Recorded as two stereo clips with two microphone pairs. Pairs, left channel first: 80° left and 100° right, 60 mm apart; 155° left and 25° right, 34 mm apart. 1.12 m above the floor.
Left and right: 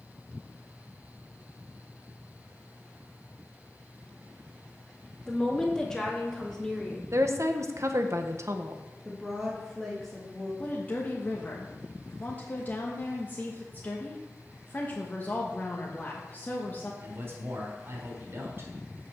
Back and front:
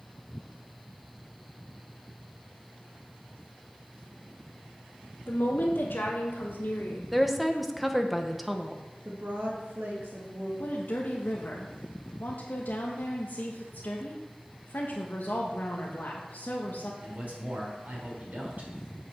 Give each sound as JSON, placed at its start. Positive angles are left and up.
{"t": 5.3, "sound": "a woman speaking", "azimuth_deg": 155, "distance_m": 2.0}
{"t": 7.1, "sound": "a woman speaking", "azimuth_deg": -110, "distance_m": 0.8}
{"t": 9.1, "sound": "a woman speaking", "azimuth_deg": -10, "distance_m": 1.6}
{"t": 10.6, "sound": "a woman speaking", "azimuth_deg": 135, "distance_m": 1.1}
{"t": 17.0, "sound": "a man speaking", "azimuth_deg": -55, "distance_m": 3.0}